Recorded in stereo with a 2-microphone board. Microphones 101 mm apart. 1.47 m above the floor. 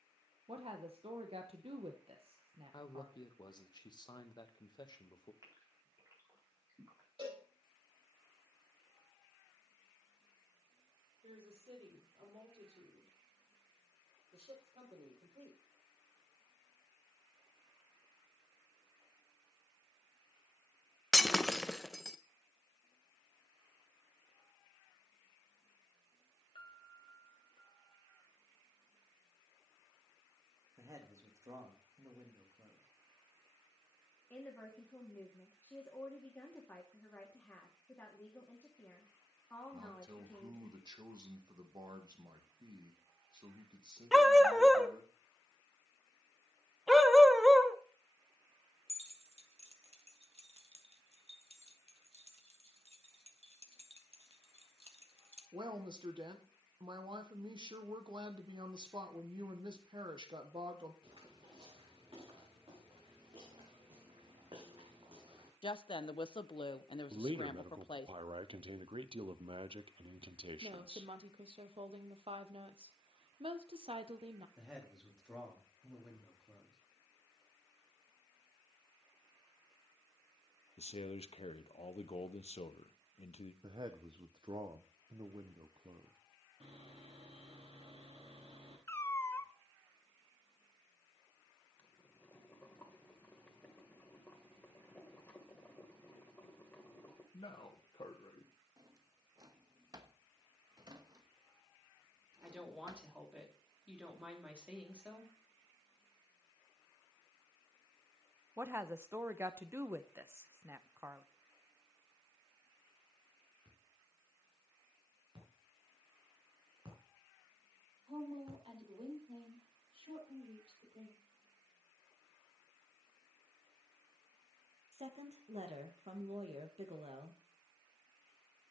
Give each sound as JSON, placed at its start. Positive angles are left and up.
{"t": 0.5, "sound": "a woman speaking", "side_deg": -70, "distance_m": 1.1}
{"t": 2.7, "sound": "a man speaking", "side_deg": 45, "distance_m": 1.3}
{"t": 5.4, "sound": "a gasp", "side_deg": -30, "distance_m": 4.0}
{"t": 7.2, "sound": "a cowbell", "side_deg": -55, "distance_m": 7.0}
{"t": 11.2, "sound": "a woman speaking", "side_deg": -70, "distance_m": 4.5}
{"t": 14.3, "sound": "a man speaking", "side_deg": -80, "distance_m": 5.0}
{"t": 21.1, "sound": "breaking glass", "side_deg": 5, "distance_m": 0.6}
{"t": 26.6, "sound": "a piano", "side_deg": 70, "distance_m": 2.0}
{"t": 30.8, "sound": "a man speaking", "side_deg": -30, "distance_m": 2.0}
{"t": 34.3, "sound": "a woman speaking", "side_deg": 15, "distance_m": 2.5}
{"t": 39.7, "sound": "a man speaking", "side_deg": -45, "distance_m": 2.0}
{"t": 44.1, "sound": "a dog barking", "side_deg": 0, "distance_m": 0.9}
{"t": 48.9, "sound": "keys jangling", "side_deg": -75, "distance_m": 1.2}
{"t": 55.5, "sound": "a woman speaking", "side_deg": -50, "distance_m": 1.4}
{"t": 61.0, "sound": "footsteps", "side_deg": -55, "distance_m": 7.0}
{"t": 65.6, "sound": "a woman speaking", "side_deg": 55, "distance_m": 0.6}
{"t": 67.1, "sound": "a man speaking", "side_deg": -60, "distance_m": 0.6}
{"t": 70.6, "sound": "a woman speaking", "side_deg": -70, "distance_m": 1.0}
{"t": 74.6, "sound": "a man speaking", "side_deg": -10, "distance_m": 3.5}
{"t": 80.8, "sound": "a man speaking", "side_deg": 85, "distance_m": 0.7}
{"t": 83.6, "sound": "a man speaking", "side_deg": -50, "distance_m": 0.7}
{"t": 86.6, "sound": "sawing", "side_deg": -85, "distance_m": 6.0}
{"t": 88.9, "sound": "a cat meowing", "side_deg": 25, "distance_m": 0.7}
{"t": 91.8, "sound": "boiling", "side_deg": 15, "distance_m": 2.0}
{"t": 97.3, "sound": "a man speaking", "side_deg": 45, "distance_m": 1.5}
{"t": 98.8, "sound": "a drawer", "side_deg": -40, "distance_m": 0.9}
{"t": 102.4, "sound": "a woman speaking", "side_deg": -10, "distance_m": 3.0}
{"t": 108.6, "sound": "a woman speaking", "side_deg": -25, "distance_m": 0.8}
{"t": 113.7, "sound": "a thud", "side_deg": -50, "distance_m": 4.0}
{"t": 118.1, "sound": "a woman speaking", "side_deg": -65, "distance_m": 5.5}
{"t": 124.9, "sound": "a woman speaking", "side_deg": -75, "distance_m": 1.6}